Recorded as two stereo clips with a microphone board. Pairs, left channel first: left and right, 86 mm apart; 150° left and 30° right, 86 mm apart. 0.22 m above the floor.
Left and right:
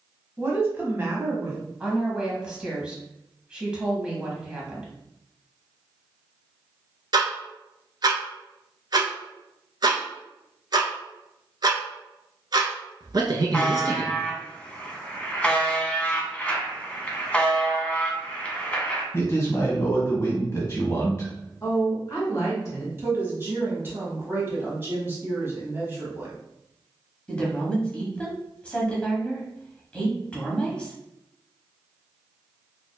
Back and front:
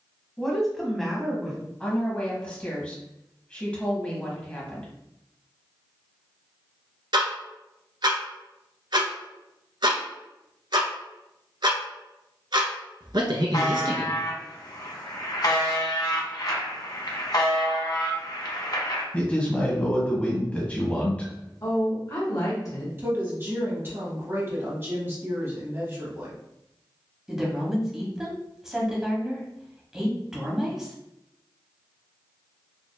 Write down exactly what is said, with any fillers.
What is the matter with her? On our way up the stairs, she told me what had happened. What the heck is this thing? It is my Lord of the Wind that you want. Oh, I liked it. Toga's jeering tone grated on Jim's ears immeasurably. Did the Romans eat them? Said the gardener. Ate dormice?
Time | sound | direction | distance
0.4 | a woman speaking | 125° right | 1.3 m
1.8 | a woman speaking | 155° right | 1.2 m
7.1 | ticking | 55° right | 0.8 m
13.5 | a buzzer | 160° left | 0.8 m
19.1 | a man speaking | 90° left | 1.5 m
21.6 | a woman speaking | 130° left | 1.6 m
23.0 | a woman speaking | 55° right | 1.4 m
27.3 | a woman speaking | 40° left | 1.0 m